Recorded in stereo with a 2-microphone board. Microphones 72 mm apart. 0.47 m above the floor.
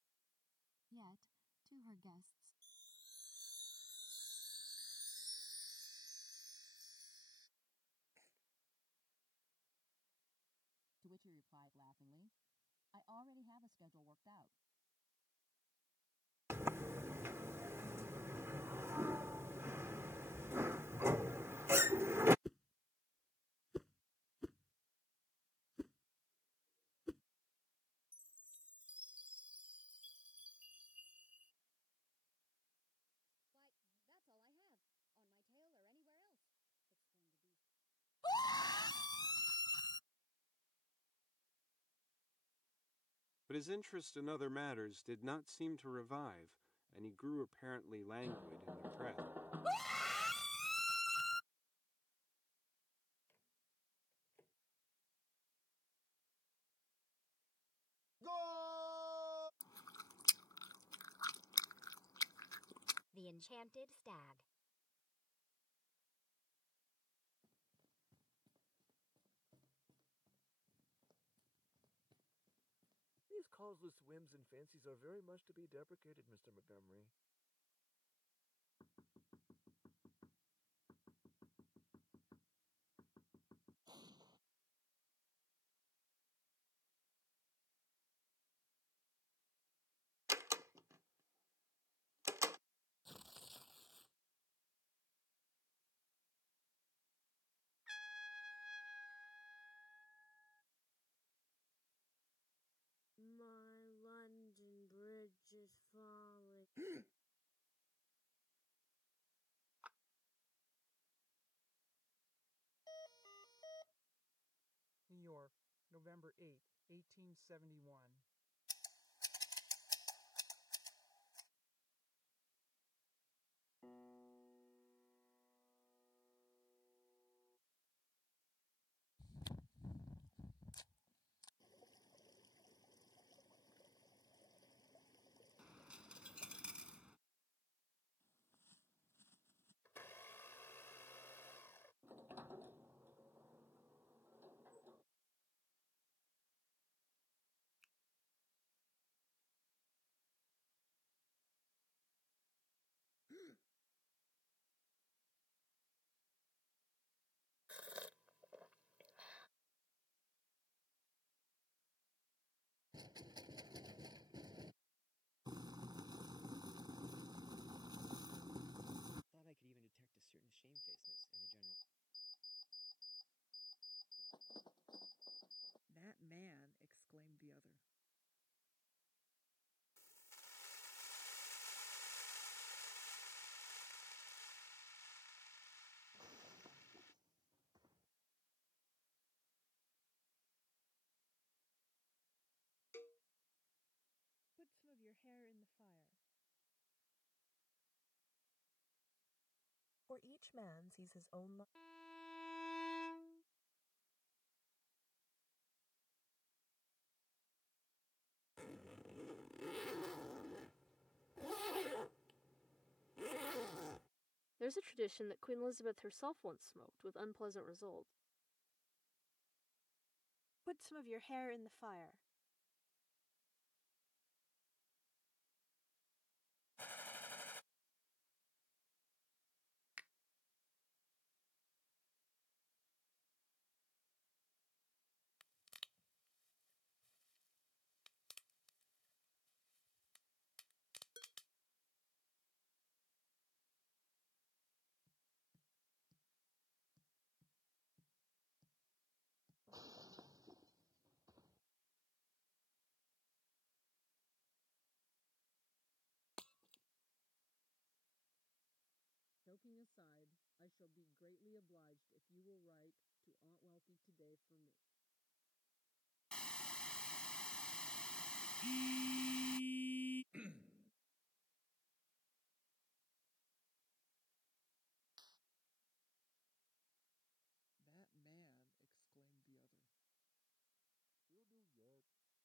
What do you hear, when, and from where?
0.9 s a woman speaking: 70° right (ahead or behind)
2.6 s a chime: 80° right
8.2 s tearing paper: 40° right (ahead or behind)
11.0 s a woman speaking: 75° right (ahead or behind)
16.5 s a sliding door: 35° right (ahead or behind)
22.4 s a whoosh: 5° left (ahead or behind)
28.1 s a chime: 15° right (ahead or behind)
33.5 s a woman speaking: 80° right
38.2 s a scream: 75° left (ahead or behind)
43.5 s a man speaking: 5° right (ahead or behind)
48.2 s knocking: 25° right (ahead or behind)
49.6 s a scream: 5° left (ahead or behind)
53.3 s a microwave: 30° left (ahead or behind)
58.2 s a shout: 50° right (ahead or behind)
59.6 s chewing: 60° left (ahead or behind)
63.1 s a woman speaking: 10° left (ahead or behind)
67.4 s running footsteps: 85° right; by 73.2 s 80° right
73.3 s a man speaking: 25° right (ahead or behind)
78.8 s knocking: 70° left (ahead or behind)
83.9 s an explosion: 70° right (ahead or behind)
90.3 s a door slam: 40° right (ahead or behind)
93.0 s tearing paper: centre (ahead or behind)
97.9 s a trumpet: 10° right (ahead or behind)
103.2 s singing: 60° left (ahead or behind)
106.8 s a gasp: 35° right (ahead or behind)
109.8 s a clap: 20° right (ahead or behind)
112.9 s a doorbell: 70° left (ahead or behind)
115.1 s a woman speaking: 50° right (ahead or behind)
118.7 s scissors: 60° left (ahead or behind)
123.8 s a piano: 15° left (ahead or behind)
129.2 s chewing: 70° left (ahead or behind)
131.6 s dripping: 60° left (ahead or behind)
135.6 s a dropped coin: 15° right (ahead or behind)
138.2 s a bird: 35° left (ahead or behind)
139.8 s a blender: 35° left (ahead or behind)
142.0 s a sliding door: 30° right (ahead or behind)
147.8 s a finger snap: 5° right (ahead or behind)
153.3 s a gasp: 50° left (ahead or behind)
157.7 s a gasp: 15° right (ahead or behind)
162.9 s a rattle: 70° right (ahead or behind)
165.5 s boiling: 70° right (ahead or behind)
169.3 s a man speaking: 5° right (ahead or behind)
170.8 s an alarm clock: 85° left
175.9 s a woman speaking: 30° right (ahead or behind)
180.0 s keys jangling: 40° left (ahead or behind)
186.1 s breaking glass: 75° right (ahead or behind)
192.9 s a cowbell: 35° left (ahead or behind)
194.6 s a woman speaking: 20° left (ahead or behind)
200.1 s a woman speaking: 45° left (ahead or behind)
201.8 s a violin: 10° left (ahead or behind)
208.6 s a zipper: 5° left (ahead or behind)
214.6 s a woman speaking: 10° right (ahead or behind)
220.7 s a woman speaking: centre (ahead or behind)
226.8 s a gunshot: 25° left (ahead or behind)
230.0 s a finger snap: 20° right (ahead or behind)
235.4 s a pop: 5° left (ahead or behind)
241.2 s dishes clattering: 80° right
245.1 s tapping: 80° right
249.7 s breaking glass: 50° right (ahead or behind)
256.4 s breaking glass: 15° left (ahead or behind)
259.5 s a woman speaking: 70° left (ahead or behind)
266.3 s a hiss: 10° left (ahead or behind)
268.6 s a phone buzzing: 25° left (ahead or behind)
270.3 s throat clearing: 15° right (ahead or behind)
275.2 s a clap: 80° right
277.8 s a woman speaking: 80° left
281.3 s a man speaking: 80° right